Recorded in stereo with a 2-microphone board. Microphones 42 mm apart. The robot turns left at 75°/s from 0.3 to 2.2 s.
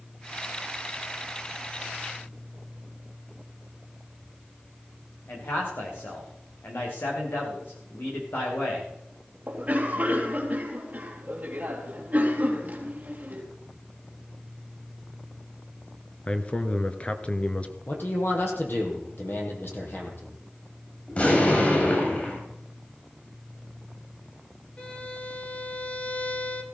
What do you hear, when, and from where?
5.3 s a man speaking: 65° left (ahead or behind), 9 m
9.5 s a cough: 40° right (ahead or behind), 3.5 m
16.3 s a man speaking: 30° left (ahead or behind), 1.5 m
17.9 s a man speaking: 55° left (ahead or behind), 5 m
21.1 s an explosion: 35° left (ahead or behind), 9 m
24.8 s a violin: 30° left (ahead or behind), 1.5 m